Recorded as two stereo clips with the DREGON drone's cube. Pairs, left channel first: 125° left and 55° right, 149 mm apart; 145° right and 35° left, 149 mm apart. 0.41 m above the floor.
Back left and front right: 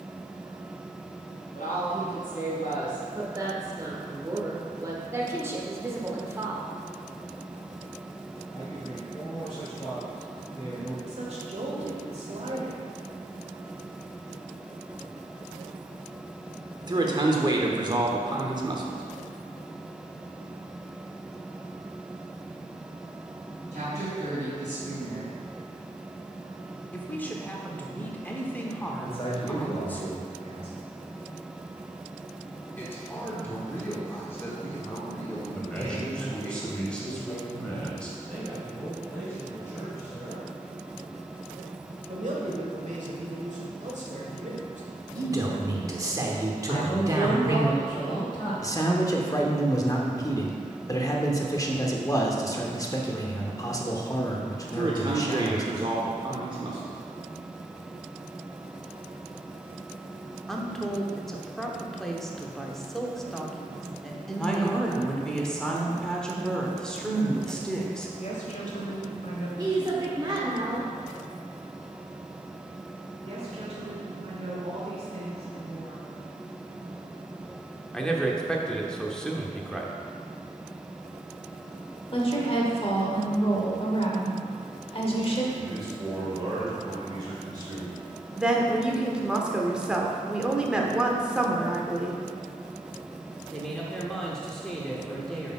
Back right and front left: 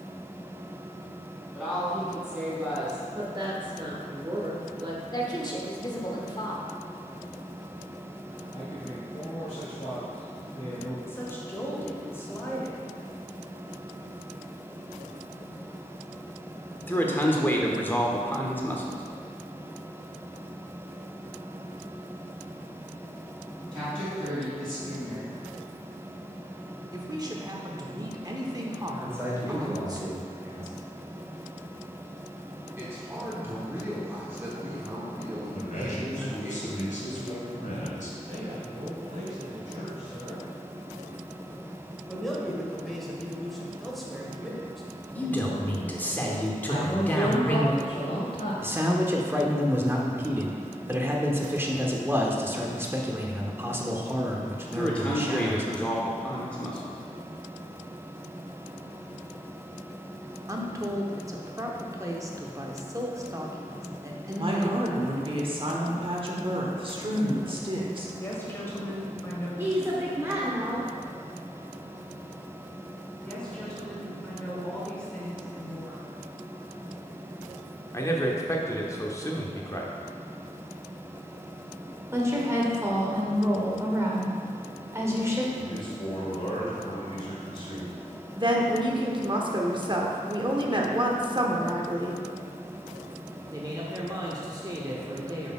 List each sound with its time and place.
1.5 s a woman speaking: 140° left, 2.5 m
3.1 s a woman speaking: 5° right, 1.3 m
5.1 s a woman speaking: 115° right, 1.1 m
8.5 s a man speaking: 175° left, 2 m
11.1 s a woman speaking: 75° right, 1.6 m
16.8 s a man speaking: 80° right, 0.9 m
23.7 s a woman speaking: 20° right, 3 m
26.9 s a woman speaking: 60° left, 0.9 m
29.0 s a man speaking: 100° left, 1.9 m
32.8 s a man speaking: 75° left, 1.1 m
35.5 s a man speaking: 155° right, 2 m
38.2 s a man speaking: 50° left, 2.5 m
42.1 s a man speaking: 55° right, 1.4 m
45.1 s a man speaking: 85° right, 1.0 m
46.7 s a man speaking: 175° left, 3 m
48.6 s a man speaking: 90° left, 0.8 m
54.7 s a man speaking: 75° right, 0.9 m
60.5 s a woman speaking: 40° left, 0.8 m
64.4 s a woman speaking: 45° left, 1.1 m
68.2 s a woman speaking: 145° left, 1.7 m
69.6 s a woman speaking: 25° right, 1.1 m
73.2 s a woman speaking: 65° right, 1.5 m
77.9 s a man speaking: 160° right, 0.8 m
82.1 s a woman speaking: 100° left, 1.2 m
85.6 s a man speaking: 105° right, 2 m
88.4 s a woman speaking: 25° left, 0.9 m
93.5 s a man speaking: 45° left, 0.9 m